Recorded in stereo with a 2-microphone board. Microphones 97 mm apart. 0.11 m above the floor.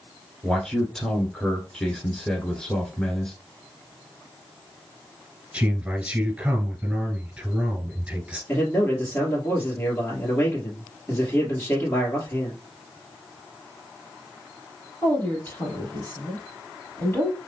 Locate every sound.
0.4 s a man speaking: 5° left (ahead or behind), 1.3 m
5.5 s a man speaking: 15° right (ahead or behind), 1.5 m
8.5 s a man speaking: 25° left (ahead or behind), 2.5 m
15.0 s a woman speaking: 25° left (ahead or behind), 3 m